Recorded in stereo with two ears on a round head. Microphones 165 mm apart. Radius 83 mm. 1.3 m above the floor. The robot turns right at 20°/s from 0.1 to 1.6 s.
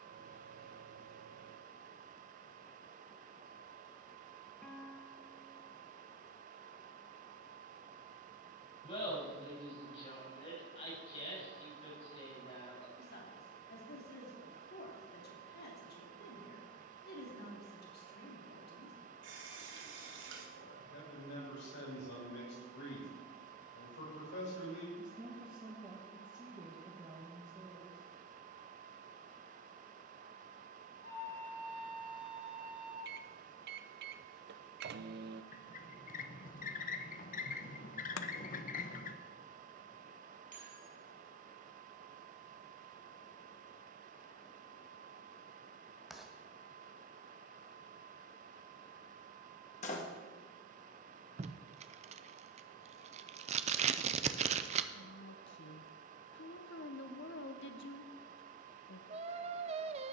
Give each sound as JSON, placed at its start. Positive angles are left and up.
{"t": 4.6, "sound": "a guitar", "side_deg": 5, "distance_m": 1.2}
{"t": 8.8, "sound": "laughter", "side_deg": 35, "distance_m": 6.5}
{"t": 13.0, "sound": "a woman speaking", "side_deg": 60, "distance_m": 3.0}
{"t": 19.2, "sound": "a running tap", "side_deg": -75, "distance_m": 2.0}
{"t": 20.6, "sound": "a man speaking", "side_deg": 70, "distance_m": 6.0}
{"t": 25.0, "sound": "a woman speaking", "side_deg": -20, "distance_m": 1.4}
{"t": 31.0, "sound": "a flute", "side_deg": -35, "distance_m": 4.5}
{"t": 33.0, "sound": "a microwave", "side_deg": -60, "distance_m": 0.6}
{"t": 35.5, "sound": "a squeak", "side_deg": 50, "distance_m": 0.8}
{"t": 38.2, "sound": "chopping", "side_deg": 85, "distance_m": 0.6}
{"t": 40.5, "sound": "a bell", "side_deg": -50, "distance_m": 2.5}
{"t": 46.1, "sound": "writing", "side_deg": 0, "distance_m": 1.4}
{"t": 49.8, "sound": "a door slam", "side_deg": 40, "distance_m": 1.4}
{"t": 51.4, "sound": "tape being pulled", "side_deg": -40, "distance_m": 0.6}
{"t": 55.0, "sound": "a woman speaking", "side_deg": 70, "distance_m": 0.9}
{"t": 59.1, "sound": "singing", "side_deg": -35, "distance_m": 0.6}